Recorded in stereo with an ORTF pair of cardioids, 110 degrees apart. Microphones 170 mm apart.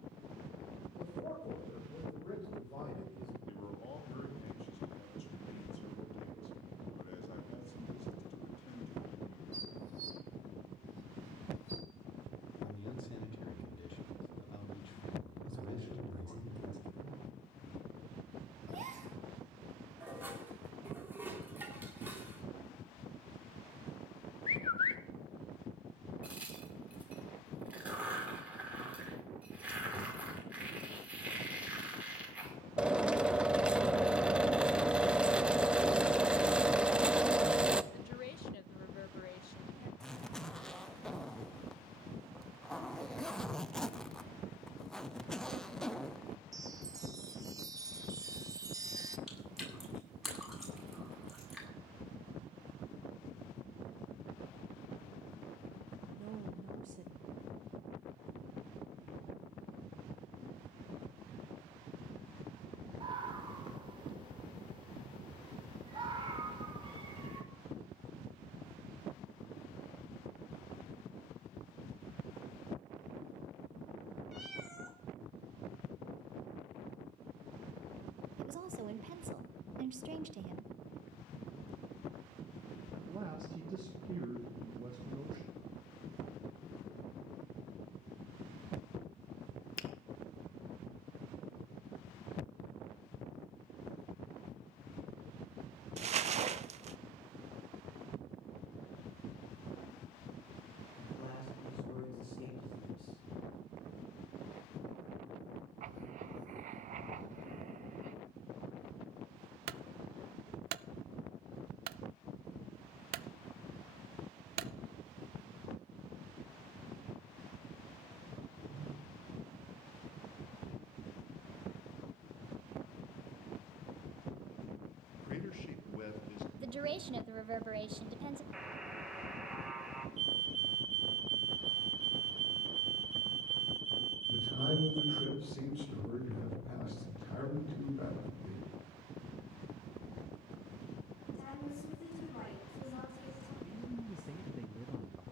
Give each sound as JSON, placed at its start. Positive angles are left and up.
{"t": 1.0, "sound": "a man speaking", "azimuth_deg": 30, "distance_m": 8.0}
{"t": 3.5, "sound": "a man speaking", "azimuth_deg": 35, "distance_m": 3.0}
{"t": 9.5, "sound": "dishes clattering", "azimuth_deg": -45, "distance_m": 2.5}
{"t": 12.6, "sound": "a man speaking", "azimuth_deg": 30, "distance_m": 3.5}
{"t": 15.4, "sound": "a man speaking", "azimuth_deg": -25, "distance_m": 6.0}
{"t": 18.7, "sound": "a gasp", "azimuth_deg": -45, "distance_m": 2.0}
{"t": 20.0, "sound": "dishes clattering", "azimuth_deg": -10, "distance_m": 3.5}
{"t": 24.5, "sound": "a bird", "azimuth_deg": 30, "distance_m": 0.7}
{"t": 26.2, "sound": "a crack", "azimuth_deg": -10, "distance_m": 5.5}
{"t": 32.8, "sound": "a drill", "azimuth_deg": -5, "distance_m": 0.7}
{"t": 37.9, "sound": "a woman speaking", "azimuth_deg": 65, "distance_m": 0.8}
{"t": 40.0, "sound": "a zipper", "azimuth_deg": 5, "distance_m": 0.8}
{"t": 46.5, "sound": "a chime", "azimuth_deg": -20, "distance_m": 0.8}
{"t": 49.3, "sound": "chewing", "azimuth_deg": 0, "distance_m": 8.0}
{"t": 56.1, "sound": "a woman speaking", "azimuth_deg": -50, "distance_m": 0.7}
{"t": 63.0, "sound": "a scream", "azimuth_deg": -30, "distance_m": 5.5}
{"t": 74.3, "sound": "a cat meowing", "azimuth_deg": 0, "distance_m": 6.5}
{"t": 78.4, "sound": "a woman speaking", "azimuth_deg": -50, "distance_m": 1.3}
{"t": 82.9, "sound": "a man speaking", "azimuth_deg": -25, "distance_m": 2.0}
{"t": 89.8, "sound": "a finger snap", "azimuth_deg": 60, "distance_m": 1.1}
{"t": 96.0, "sound": "crumpling", "azimuth_deg": -40, "distance_m": 0.8}
{"t": 101.0, "sound": "a man speaking", "azimuth_deg": 30, "distance_m": 4.5}
{"t": 105.8, "sound": "writing", "azimuth_deg": -50, "distance_m": 0.5}
{"t": 109.7, "sound": "a clunk", "azimuth_deg": -65, "distance_m": 0.5}
{"t": 118.5, "sound": "a whoosh", "azimuth_deg": -50, "distance_m": 1.5}
{"t": 125.1, "sound": "a man speaking", "azimuth_deg": 50, "distance_m": 2.0}
{"t": 126.6, "sound": "a woman speaking", "azimuth_deg": -30, "distance_m": 0.6}
{"t": 128.5, "sound": "a buzzer", "azimuth_deg": -5, "distance_m": 2.5}
{"t": 130.2, "sound": "a fire alarm", "azimuth_deg": -40, "distance_m": 3.0}
{"t": 134.3, "sound": "a man speaking", "azimuth_deg": 35, "distance_m": 8.5}
{"t": 141.3, "sound": "a woman speaking", "azimuth_deg": 55, "distance_m": 5.5}
{"t": 143.6, "sound": "a man speaking", "azimuth_deg": -5, "distance_m": 0.7}